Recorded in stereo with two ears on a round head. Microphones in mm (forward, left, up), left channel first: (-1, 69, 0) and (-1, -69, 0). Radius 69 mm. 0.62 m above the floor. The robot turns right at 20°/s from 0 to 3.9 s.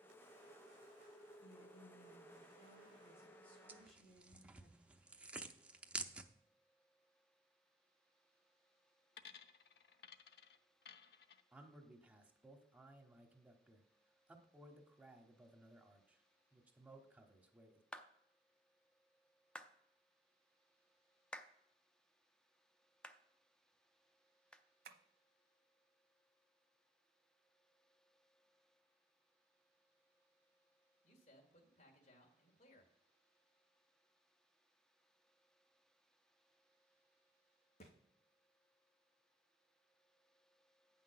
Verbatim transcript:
Onward we passed, both I and my conductor, up o'er the crag above another arch, which the moat covers, where it... You said put the package out and clear.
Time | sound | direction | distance
1.4 | a woman speaking | 130° left | 3 m
3.7 | tearing paper | 10° right (ahead or behind) | 0.5 m
9.2 | a dropped coin | 75° left (ahead or behind) | 0.6 m
11.5 | a man speaking | 10° right (ahead or behind) | 1.2 m
17.9 | a clap | 5° left (ahead or behind) | 0.6 m
24.9 | tapping | 70° right (ahead or behind) | 0.8 m
31.0 | a man speaking | 45° left (ahead or behind) | 2.5 m
37.8 | a thud | 45° left (ahead or behind) | 2.5 m